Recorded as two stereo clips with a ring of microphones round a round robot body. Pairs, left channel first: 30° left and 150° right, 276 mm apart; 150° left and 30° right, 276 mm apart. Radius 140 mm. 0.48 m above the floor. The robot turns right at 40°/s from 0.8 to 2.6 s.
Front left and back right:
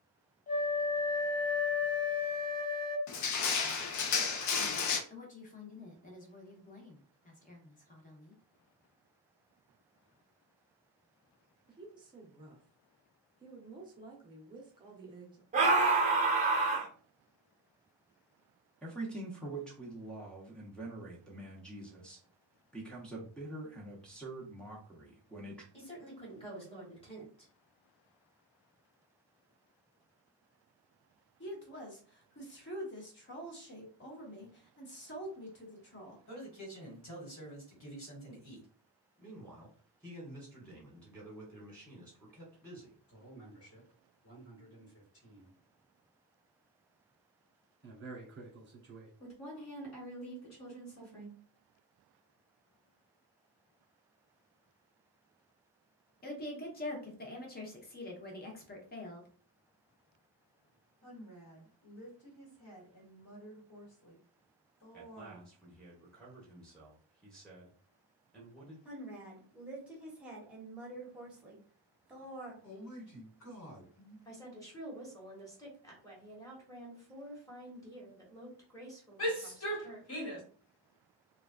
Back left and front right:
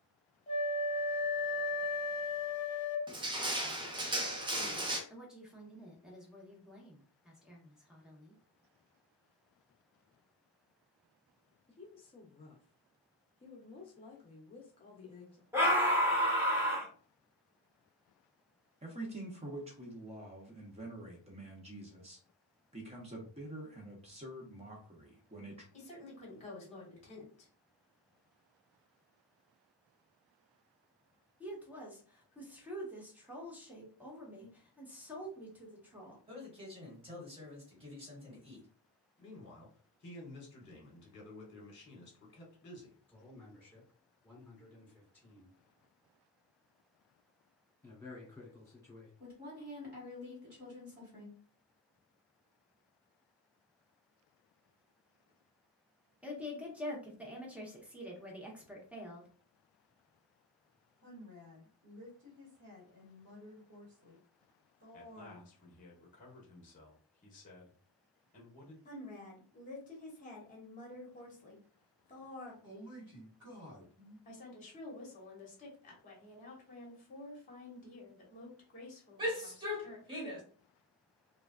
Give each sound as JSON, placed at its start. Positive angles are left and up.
{"t": 0.5, "sound": "a flute", "azimuth_deg": 85, "distance_m": 0.8}
{"t": 3.1, "sound": "crushing", "azimuth_deg": 40, "distance_m": 0.5}
{"t": 5.1, "sound": "a woman speaking", "azimuth_deg": 55, "distance_m": 0.8}
{"t": 11.7, "sound": "a woman speaking", "azimuth_deg": 170, "distance_m": 0.7}
{"t": 15.5, "sound": "a scream", "azimuth_deg": -105, "distance_m": 1.0}
{"t": 18.8, "sound": "a man speaking", "azimuth_deg": -50, "distance_m": 0.7}
{"t": 25.7, "sound": "a woman speaking", "azimuth_deg": 95, "distance_m": 1.5}
{"t": 31.4, "sound": "a woman speaking", "azimuth_deg": 50, "distance_m": 1.0}
{"t": 36.3, "sound": "a man speaking", "azimuth_deg": 40, "distance_m": 1.7}
{"t": 39.2, "sound": "a man speaking", "azimuth_deg": 115, "distance_m": 1.4}
{"t": 43.1, "sound": "a man speaking", "azimuth_deg": 50, "distance_m": 1.3}
{"t": 47.8, "sound": "a man speaking", "azimuth_deg": -135, "distance_m": 1.6}
{"t": 49.2, "sound": "a woman speaking", "azimuth_deg": 45, "distance_m": 1.9}
{"t": 56.2, "sound": "a woman speaking", "azimuth_deg": 50, "distance_m": 0.8}
{"t": 61.0, "sound": "a woman speaking", "azimuth_deg": 5, "distance_m": 1.3}
{"t": 64.9, "sound": "a man speaking", "azimuth_deg": 115, "distance_m": 1.0}
{"t": 68.8, "sound": "a woman speaking", "azimuth_deg": 130, "distance_m": 1.0}
{"t": 72.6, "sound": "a man speaking", "azimuth_deg": 40, "distance_m": 2.0}
{"t": 74.2, "sound": "a woman speaking", "azimuth_deg": 105, "distance_m": 1.2}
{"t": 79.2, "sound": "a shout", "azimuth_deg": 40, "distance_m": 1.8}